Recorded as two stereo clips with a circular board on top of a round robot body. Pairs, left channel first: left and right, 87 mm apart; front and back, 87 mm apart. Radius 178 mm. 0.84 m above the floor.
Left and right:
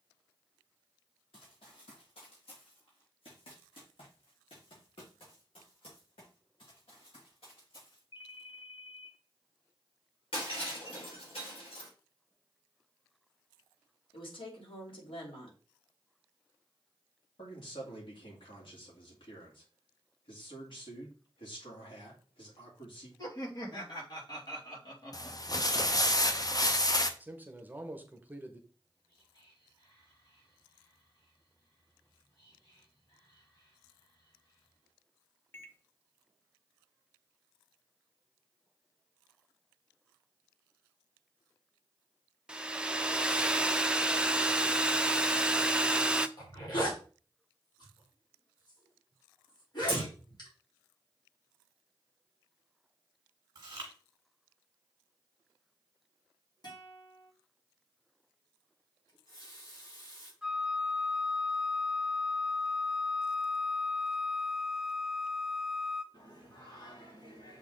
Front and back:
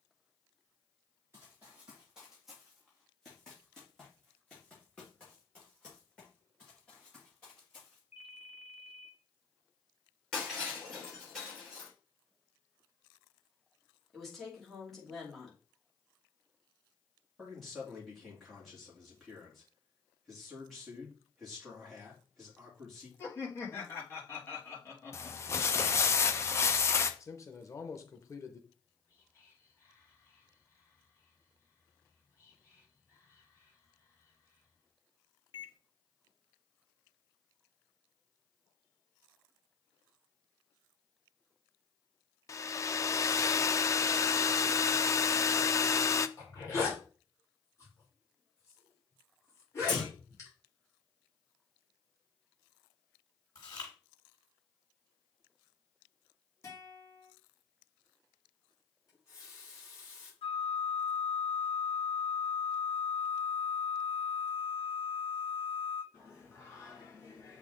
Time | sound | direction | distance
1.3 | running footsteps | 115° left | 1.3 m
8.1 | a ringtone | 110° left | 0.8 m
10.3 | breaking glass | 80° left | 3.5 m
14.1 | a woman speaking | 85° left | 2.5 m
17.4 | a man speaking | 90° left | 2.5 m
23.2 | laughter | 55° left | 2.5 m
25.1 | crumpling | 55° left | 0.8 m
27.2 | a man speaking | 30° right | 1.2 m
28.7 | whispering | 60° left | 4 m
35.5 | a microwave | 30° left | 0.7 m
42.5 | a hair dryer | 20° right | 0.6 m
46.4 | a zipper | 55° left | 3 m
49.9 | a clunk | 80° left | 3 m
53.5 | chewing | 40° right | 1.4 m
56.6 | a guitar | 55° left | 2.5 m
59.1 | a running tap | 45° left | 4 m
60.4 | a flute | 5° right | 1.1 m
66.1 | singing | 50° left | 5 m